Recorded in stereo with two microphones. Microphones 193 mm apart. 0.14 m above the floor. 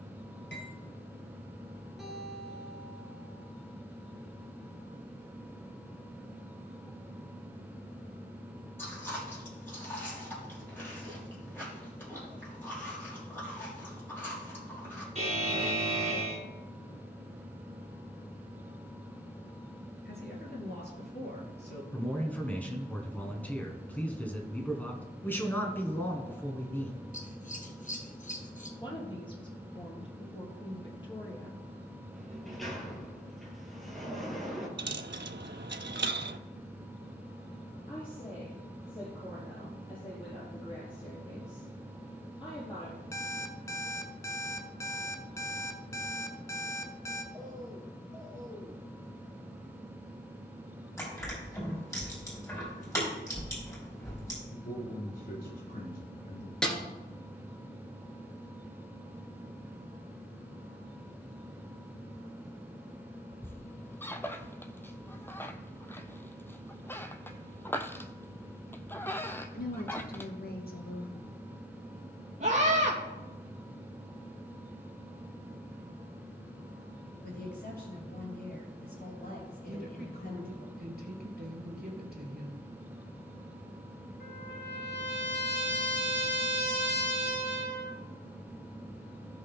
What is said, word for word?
For more information or to volunteer, please visit LibriVox. We shall not be long before we meet. One of these was performed before Queen Victoria. I say, said Coronel, as they went up the grand staircase, I am not a... Poor woman's face was cramped. No one took my reins alone. With the exception of one deer, his whole legs ended independently. And take it down and give it to him.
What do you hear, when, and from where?
0.5 s cutlery clinking: 70° left (ahead or behind), 2 m
2.0 s a guitar: centre (ahead or behind), 2 m
8.8 s chewing: 10° left (ahead or behind), 4 m
15.2 s a buzzer: 35° right (ahead or behind), 1.9 m
20.1 s a man speaking: 60° left (ahead or behind), 3.5 m
21.9 s a man speaking: 10° left (ahead or behind), 1.4 m
25.2 s a man speaking: 10° left (ahead or behind), 1.6 m
27.1 s scissors: 40° left (ahead or behind), 1.3 m
28.8 s a woman speaking: 25° left (ahead or behind), 3 m
32.1 s a sliding door: centre (ahead or behind), 2 m
34.8 s a dropped coin: 65° right (ahead or behind), 0.5 m
37.9 s a woman speaking: 25° left (ahead or behind), 4 m
43.1 s an alarm clock: 15° left (ahead or behind), 0.8 m
47.3 s a bird: 20° right (ahead or behind), 2.5 m
51.0 s crushing: 15° left (ahead or behind), 4.5 m
54.5 s a man speaking: 50° left (ahead or behind), 4.5 m
56.6 s a snare drum: 5° left (ahead or behind), 1.7 m
63.4 s a squeak: 10° left (ahead or behind), 0.7 m
69.5 s a woman speaking: 55° left (ahead or behind), 1.8 m
72.4 s a scream: 40° right (ahead or behind), 3 m
77.2 s a woman speaking: 55° left (ahead or behind), 4 m
79.7 s a woman speaking: 55° right (ahead or behind), 3 m
84.2 s a trumpet: 65° left (ahead or behind), 2.5 m